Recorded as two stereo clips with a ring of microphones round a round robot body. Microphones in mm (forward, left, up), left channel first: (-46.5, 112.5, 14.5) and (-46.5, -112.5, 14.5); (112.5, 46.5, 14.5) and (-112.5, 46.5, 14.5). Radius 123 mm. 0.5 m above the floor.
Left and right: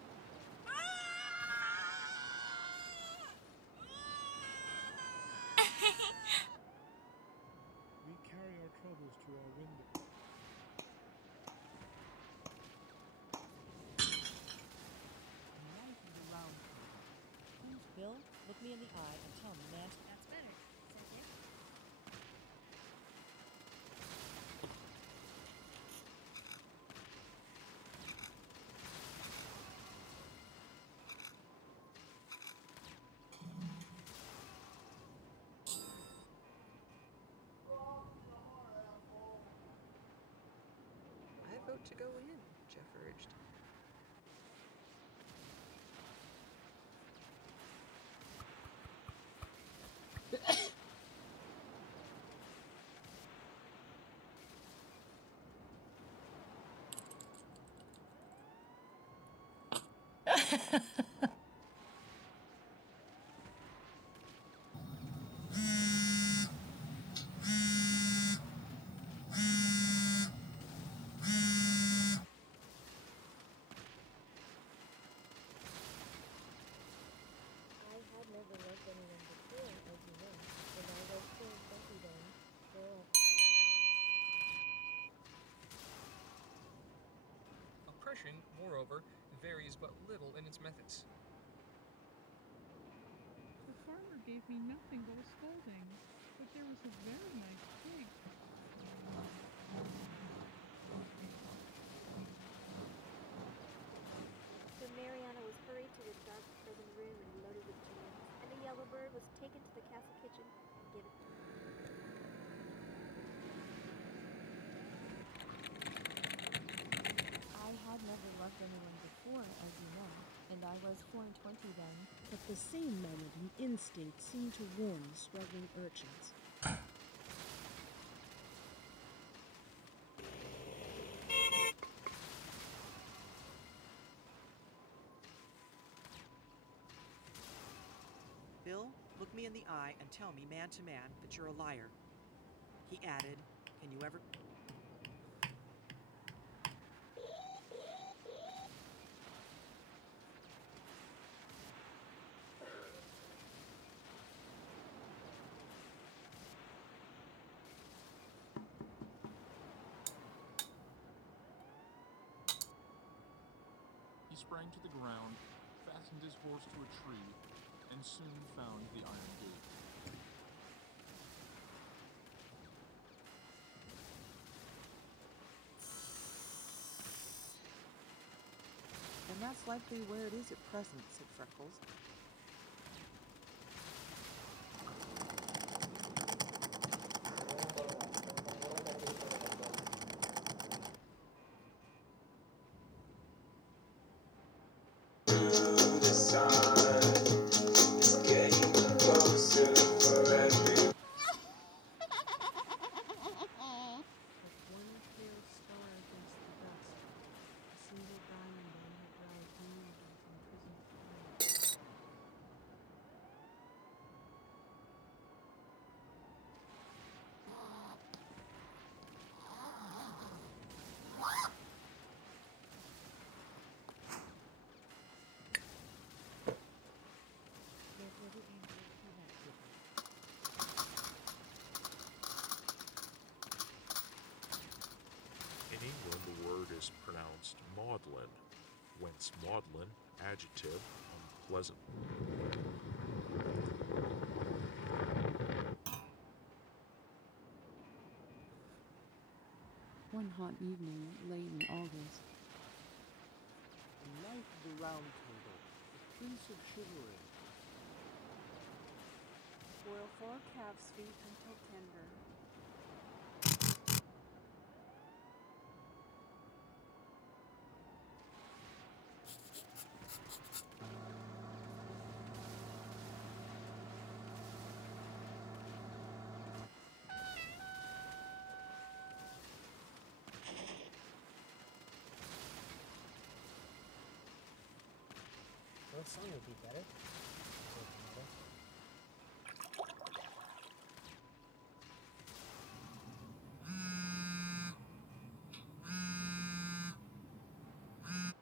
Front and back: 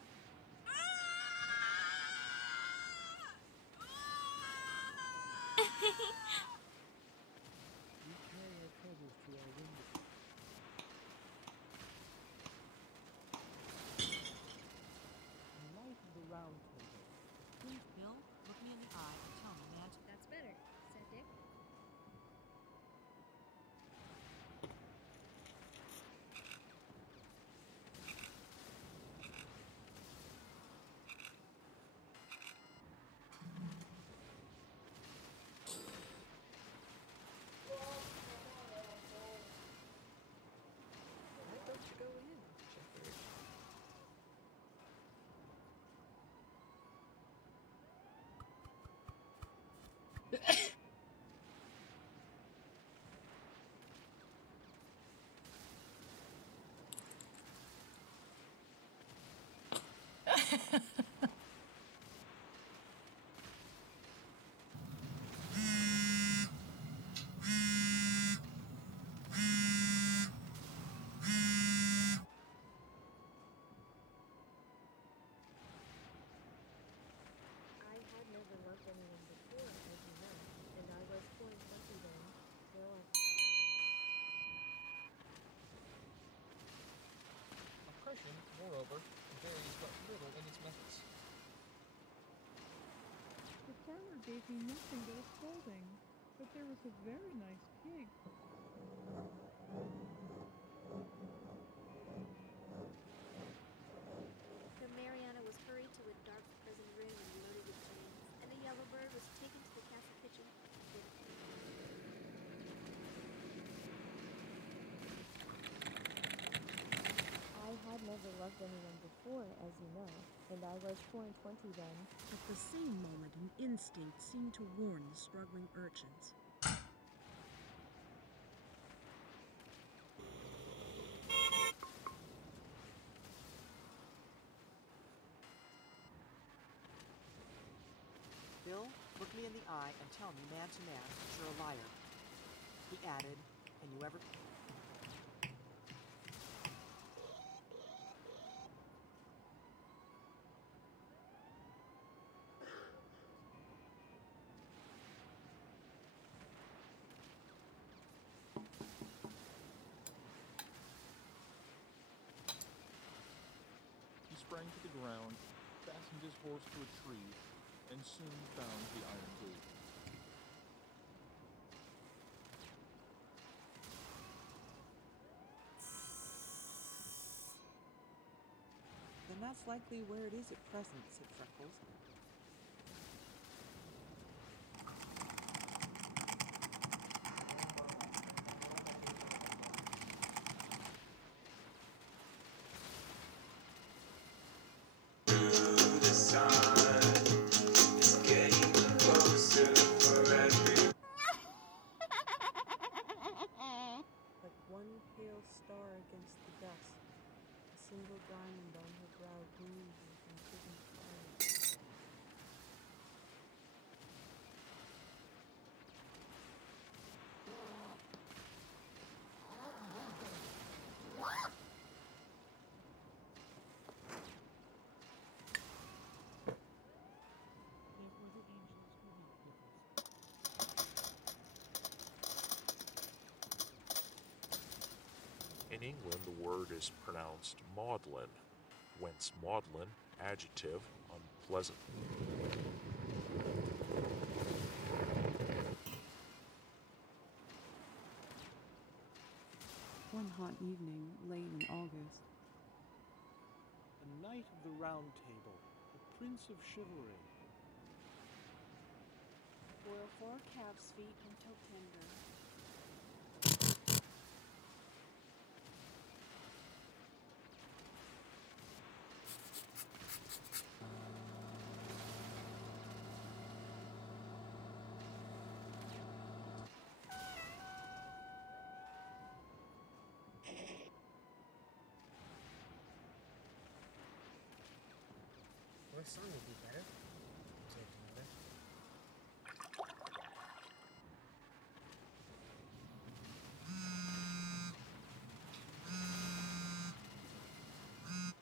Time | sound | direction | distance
0.7 | a scream | 10° left | ?
5.6 | a giggle | 70° right | ?
8.0 | a man speaking | 125° right | ?
9.9 | a clap | 165° right | ?
14.0 | breaking glass | 115° right | ?
15.5 | a man speaking | 80° right | ?
18.0 | a man speaking | 150° right | ?
20.1 | a woman speaking | 60° right | ?
24.6 | tearing paper | 45° right | ?
26.3 | a camera shutter | 165° left | ?
33.3 | a toilet flushing | 150° right | ?
35.7 | a chime | 90° right | ?
37.6 | a shout | 100° right | ?
41.4 | a woman speaking | 130° right | ?
48.4 | a whoosh | 170° right | ?
50.3 | a sneeze | 25° left | ?
56.9 | keys jangling | 50° right | ?
60.3 | a giggle | straight behind | ?
64.7 | a phone buzzing | 160° left | ?
77.8 | a woman speaking | 30° right | ?
83.1 | a bell | 130° right | ?
87.9 | a man speaking | 115° right | ?
93.7 | a woman speaking | 95° right | ?
98.2 | sawing | 100° right | ?
104.8 | a woman speaking | 10° right | ?
111.2 | a microwave | 120° right | ?
115.3 | typing on a keyboard | 135° left | ?
117.5 | a woman speaking | 100° right | ?
122.3 | a woman speaking | 150° left | ?
126.6 | a door slam | 10° right | ?
130.2 | a car horn | 145° left | ?
131.8 | frying | 140° right | ?
138.7 | a man speaking | 65° right | ?
143.2 | typing on a keyboard | 120° right | ?
147.2 | an alarm | 155° left | ?
152.5 | a cough | 10° left | ?
158.6 | knocking | 115° left | ?
160.1 | a crack | 95° right | ?
164.3 | a man speaking | 90° right | ?
170.1 | a thud | 165° right | ?
175.8 | sawing | 120° left | ?
179.3 | a woman speaking | 145° right | ?
184.7 | typing on a keyboard | 160° right | ?
195.3 | a guitar | 165° left | ?
201.0 | laughter | 70° left | ?
204.4 | a woman speaking | 105° left | ?
211.4 | breaking glass | 160° right | ?
217.5 | a zipper | 85° right | ?
224.0 | a whoosh | 95° right | ?
225.5 | tapping | 135° right | ?
227.9 | a man speaking | 140° right | ?
230.0 | a dropped coin | 60° left | ?
235.7 | a man speaking | 90° left | ?
241.9 | snoring | 130° left | ?
245.9 | a clunk | 120° right | ?
250.1 | a woman speaking | 65° right | ?
251.6 | a clink | 175° right | ?
254.0 | a man speaking | 35° left | ?
259.8 | a woman speaking | 25° right | ?
263.4 | a drill | 70° left | ?
269.2 | writing | 30° left | ?
270.8 | a microwave | 35° right | ?
276.8 | a trumpet | 80° right | ?
280.4 | a gunshot | 120° right | ?
285.9 | a man speaking | 145° left | ?
289.4 | a splash | 95° right | ?
292.7 | a phone buzzing | 175° right | ?